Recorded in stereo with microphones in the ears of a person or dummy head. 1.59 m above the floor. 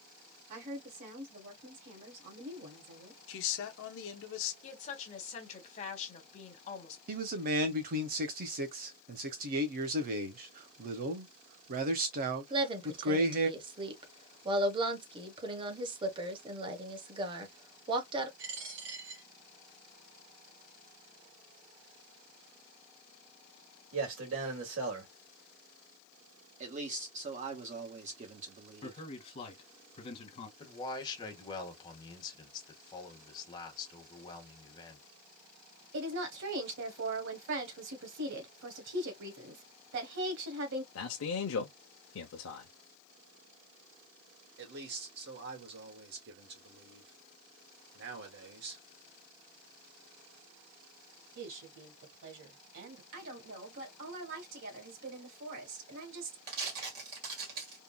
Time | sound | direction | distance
0.5 | a woman speaking | 55° right (ahead or behind) | 1.5 m
3.3 | a man speaking | 80° left | 0.9 m
4.6 | a woman speaking | 45° left (ahead or behind) | 1.5 m
7.1 | a man speaking | 45° right (ahead or behind) | 0.7 m
12.5 | a woman speaking | 30° right (ahead or behind) | 1.2 m
18.4 | a dropped coin | 65° right (ahead or behind) | 2 m
23.9 | a man speaking | 80° right | 1.9 m
26.6 | a man speaking | 40° right (ahead or behind) | 1.1 m
28.8 | a man speaking | 40° left (ahead or behind) | 1.6 m
30.6 | a man speaking | 25° left (ahead or behind) | 1.4 m
35.9 | a woman speaking | 65° right (ahead or behind) | 1.1 m
41.0 | a man speaking | 75° left (ahead or behind) | 0.7 m
44.6 | a man speaking | 70° right (ahead or behind) | 1.9 m
51.4 | a woman speaking | 65° right (ahead or behind) | 2 m
53.1 | a woman speaking | 75° right (ahead or behind) | 2 m
56.5 | tearing paper | 55° right (ahead or behind) | 1.7 m